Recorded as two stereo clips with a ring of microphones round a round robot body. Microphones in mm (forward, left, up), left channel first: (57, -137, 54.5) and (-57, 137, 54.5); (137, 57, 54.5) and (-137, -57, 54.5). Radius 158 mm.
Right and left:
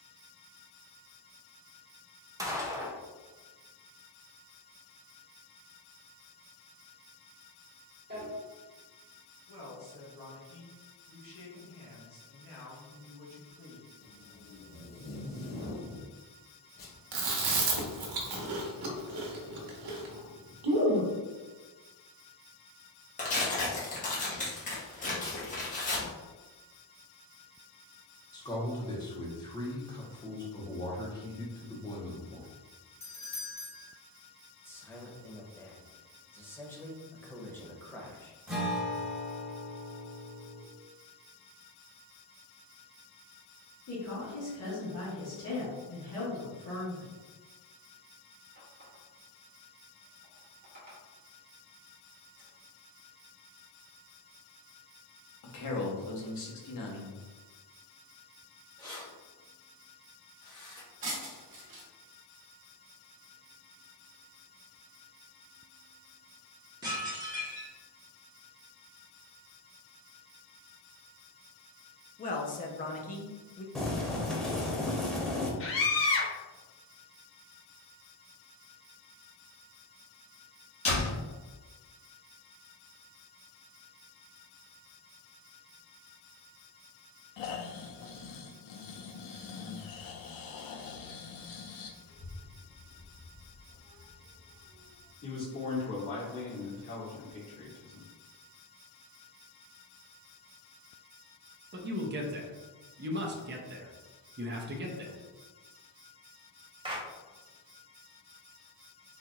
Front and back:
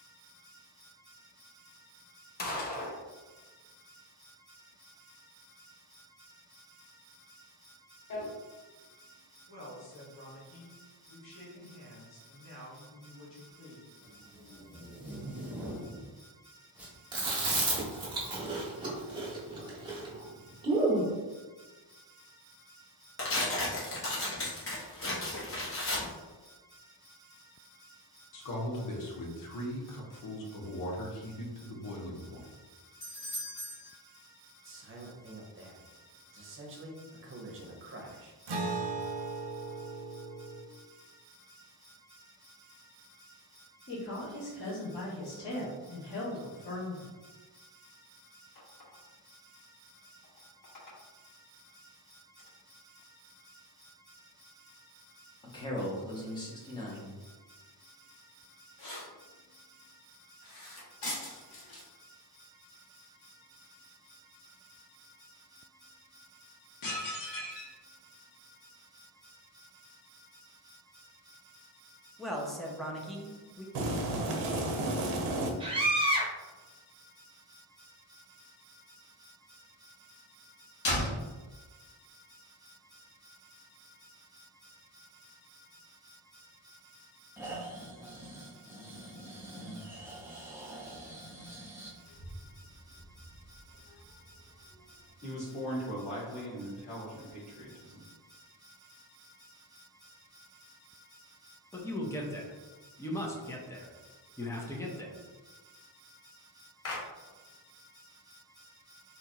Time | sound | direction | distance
2.4 | a gunshot | 45° left | 0.7 m
8.1 | a drawer | 50° left | 1.3 m
9.5 | a man speaking | 25° right | 1.5 m
14.0 | tape being pulled | 75° right | 0.8 m
17.1 | chewing | 125° left | 0.9 m
23.2 | tearing paper | 10° right | 1.2 m
28.3 | a man speaking | 10° left | 1.0 m
33.0 | a doorbell | 10° right | 1.2 m
34.6 | a man speaking | 145° right | 0.9 m
38.5 | a guitar | 160° right | 0.7 m
43.9 | a woman speaking | 30° right | 1.3 m
48.5 | a running tap | 50° left | 1.3 m
55.4 | a man speaking | 50° right | 1.0 m
58.8 | keys jangling | 10° left | 1.6 m
61.0 | breaking glass | 65° left | 1.5 m
66.8 | dishes clattering | 35° left | 1.3 m
72.2 | a man speaking | 65° right | 0.6 m
73.8 | boiling | 155° right | 0.7 m
75.6 | a scream | 90° right | 1.1 m
80.8 | a door slam | straight ahead | 1.4 m
87.4 | snoring | 75° right | 0.6 m
92.0 | a child speaking | 15° left | 1.6 m
95.2 | a man speaking | 25° right | 2.0 m
101.7 | a man speaking | 100° left | 0.6 m
106.8 | a clap | 45° left | 0.8 m